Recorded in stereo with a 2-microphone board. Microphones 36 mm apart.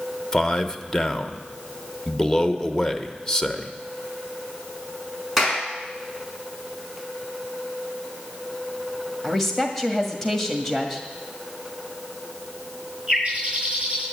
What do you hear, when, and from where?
0.3 s a man speaking: 20° left (ahead or behind), 0.9 m
5.4 s a clap: centre (ahead or behind), 4 m
9.2 s a woman speaking: 5° left (ahead or behind), 1.6 m
13.1 s a bird: 30° right (ahead or behind), 6 m